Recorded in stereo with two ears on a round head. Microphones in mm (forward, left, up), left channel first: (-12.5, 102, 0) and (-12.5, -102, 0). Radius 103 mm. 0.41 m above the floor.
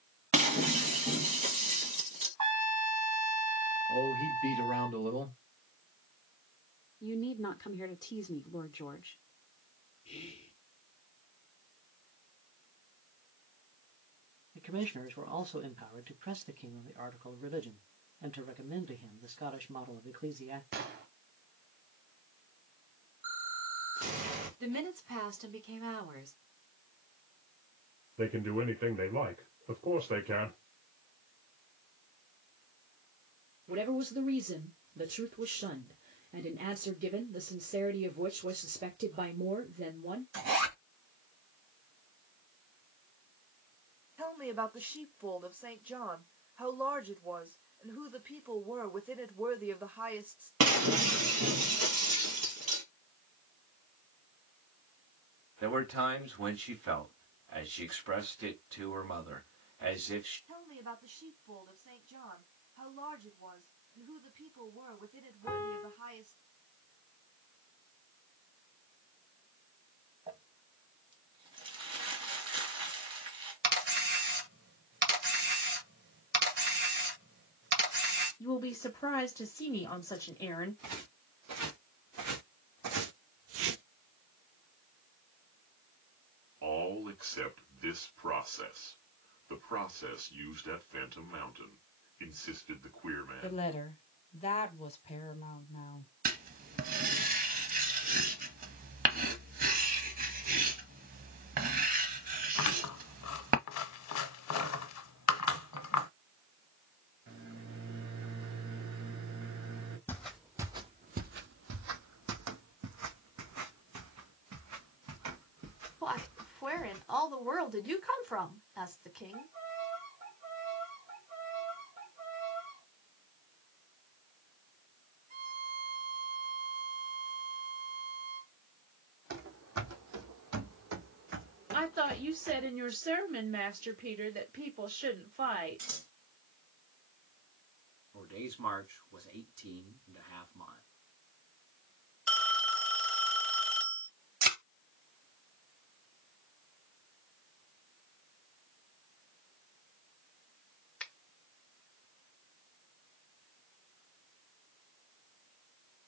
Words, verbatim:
Oh, he beat around a little. You need not come here to tease me, Lord George. The commissioners were also empowered to press the king on the article of religion, and to recommend to him the Scottish model of ecclesiastic. The minutes passed and became hours. They can do anything they like. Of course they can. Whatever was the reason, the truth was shunned, and an answer given, the sincerity of which was suspected by more than one. Tell me about the sheepfold of Saint John, how large it was, and who the people were within it worthy of the highest. There were times when she felt, as she expressed it to her mother, as if she... Tell me about the sheepfold of Saint John, how large it was, and who the people were within it worthy of the highest. You will be surprised to see me on such an errand. All except this process. The process used at Phantom Mountain, insisted the queer man. The letter. That was paramount now. Why, where in all the world did you come from? Asked the king. I thought you said in your sermon, Master Peter, that people shouldn't fight. Our day's march was eighteen and a half miles.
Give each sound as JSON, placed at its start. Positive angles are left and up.
{"t": 0.3, "sound": "breaking glass", "side_deg": -30, "distance_m": 1.5}
{"t": 2.4, "sound": "a trumpet", "side_deg": -80, "distance_m": 3.0}
{"t": 3.9, "sound": "a man speaking", "side_deg": -35, "distance_m": 2.5}
{"t": 7.0, "sound": "a woman speaking", "side_deg": 15, "distance_m": 0.8}
{"t": 10.1, "sound": "whispering", "side_deg": 25, "distance_m": 0.8}
{"t": 14.6, "sound": "a man speaking", "side_deg": -35, "distance_m": 2.5}
{"t": 20.7, "sound": "an explosion", "side_deg": -40, "distance_m": 1.0}
{"t": 23.2, "sound": "an explosion", "side_deg": -35, "distance_m": 1.7}
{"t": 24.6, "sound": "a woman speaking", "side_deg": -55, "distance_m": 2.5}
{"t": 28.2, "sound": "a man speaking", "side_deg": -35, "distance_m": 1.2}
{"t": 33.7, "sound": "a woman speaking", "side_deg": -35, "distance_m": 1.3}
{"t": 40.3, "sound": "a zipper", "side_deg": -50, "distance_m": 3.0}
{"t": 44.2, "sound": "a woman speaking", "side_deg": -10, "distance_m": 1.3}
{"t": 50.6, "sound": "breaking glass", "side_deg": -75, "distance_m": 2.0}
{"t": 55.6, "sound": "a man speaking", "side_deg": -55, "distance_m": 2.5}
{"t": 60.5, "sound": "a woman speaking", "side_deg": -65, "distance_m": 2.5}
{"t": 65.5, "sound": "a piano", "side_deg": 10, "distance_m": 1.0}
{"t": 70.3, "sound": "crumpling", "side_deg": -25, "distance_m": 1.8}
{"t": 73.6, "sound": "a camera shutter", "side_deg": -45, "distance_m": 1.9}
{"t": 78.4, "sound": "a woman speaking", "side_deg": 15, "distance_m": 1.3}
{"t": 80.8, "sound": "footsteps", "side_deg": -85, "distance_m": 3.5}
{"t": 86.6, "sound": "a man speaking", "side_deg": -65, "distance_m": 3.5}
{"t": 93.4, "sound": "a woman speaking", "side_deg": 25, "distance_m": 0.9}
{"t": 96.2, "sound": "writing", "side_deg": -35, "distance_m": 0.8}
{"t": 102.6, "sound": "scissors", "side_deg": 70, "distance_m": 0.6}
{"t": 107.3, "sound": "a microwave", "side_deg": -60, "distance_m": 2.0}
{"t": 110.1, "sound": "footsteps", "side_deg": 10, "distance_m": 0.7}
{"t": 116.0, "sound": "a woman speaking", "side_deg": -5, "distance_m": 1.4}
{"t": 119.3, "sound": "a violin", "side_deg": -30, "distance_m": 2.5}
{"t": 125.3, "sound": "a violin", "side_deg": -35, "distance_m": 1.6}
{"t": 129.3, "sound": "running footsteps", "side_deg": -50, "distance_m": 1.5}
{"t": 131.7, "sound": "a woman speaking", "side_deg": -35, "distance_m": 1.4}
{"t": 135.8, "sound": "scissors", "side_deg": -65, "distance_m": 3.5}
{"t": 138.1, "sound": "a man speaking", "side_deg": -70, "distance_m": 4.0}
{"t": 142.3, "sound": "a phone ringing", "side_deg": 5, "distance_m": 1.4}
{"t": 144.4, "sound": "a thud", "side_deg": -40, "distance_m": 0.7}
{"t": 151.0, "sound": "a finger snap", "side_deg": 5, "distance_m": 0.9}